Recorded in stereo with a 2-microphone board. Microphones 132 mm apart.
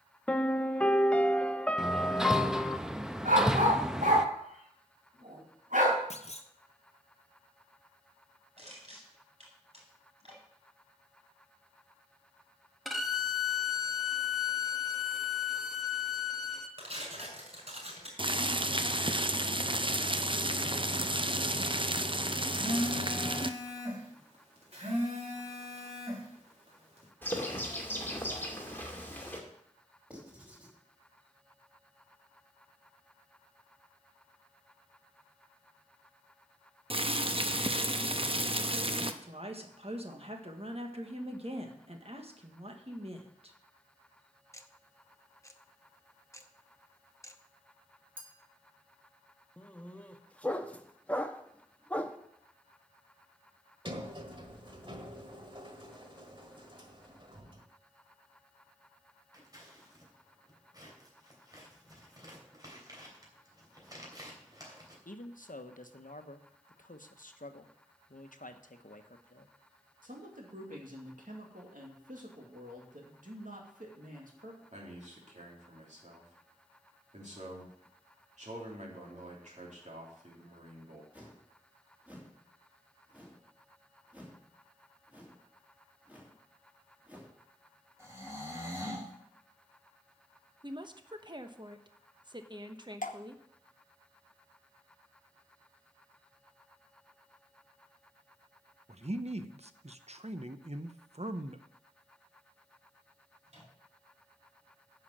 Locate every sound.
0.3 s a piano: 10° left (ahead or behind), 0.5 m
1.8 s hammering: 5° right (ahead or behind), 0.6 m
3.2 s a dog barking: 80° right, 3.5 m
6.1 s a clunk: 55° left (ahead or behind), 0.8 m
8.6 s crushing: 50° right (ahead or behind), 6.5 m
12.8 s a violin: centre (ahead or behind), 1.2 m
16.8 s tearing paper: 50° right (ahead or behind), 6.5 m
18.2 s boiling: 40° right (ahead or behind), 0.6 m
22.5 s a phone buzzing: 50° right (ahead or behind), 3.5 m
27.2 s a bird: 15° left (ahead or behind), 2.5 m
30.1 s writing: 10° right (ahead or behind), 4.5 m
36.9 s boiling: 45° right (ahead or behind), 0.8 m
39.2 s a woman speaking: 50° right (ahead or behind), 1.6 m
44.5 s ticking: 20° left (ahead or behind), 0.8 m
48.2 s a clink: 40° right (ahead or behind), 1.8 m
49.6 s a dog barking: 10° left (ahead or behind), 0.7 m
53.9 s a sliding door: 40° right (ahead or behind), 1.4 m
59.3 s scissors: 30° right (ahead or behind), 3 m
65.0 s a man speaking: 80° left, 0.9 m
70.0 s a man speaking: 80° right, 2.5 m
74.7 s a man speaking: 60° right (ahead or behind), 3 m
81.1 s a whoosh: 10° right (ahead or behind), 3 m
88.0 s snoring: 20° right (ahead or behind), 4 m
90.6 s a woman speaking: 35° right (ahead or behind), 0.9 m
93.0 s dripping: 80° left, 1.1 m
98.9 s a man speaking: 55° right (ahead or behind), 0.7 m
103.5 s a microwave: 55° right (ahead or behind), 5.5 m